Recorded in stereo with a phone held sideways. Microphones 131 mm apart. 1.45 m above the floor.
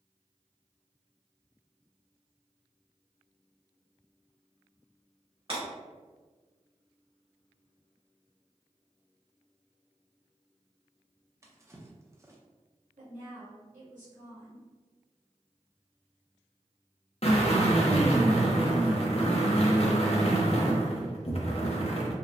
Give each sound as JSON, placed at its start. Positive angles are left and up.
{"t": 5.5, "sound": "breaking glass", "side_deg": -50, "distance_m": 1.8}
{"t": 11.4, "sound": "a drawer", "side_deg": -20, "distance_m": 0.7}
{"t": 13.0, "sound": "a woman speaking", "side_deg": -75, "distance_m": 1.7}
{"t": 17.2, "sound": "a drill", "side_deg": 55, "distance_m": 0.7}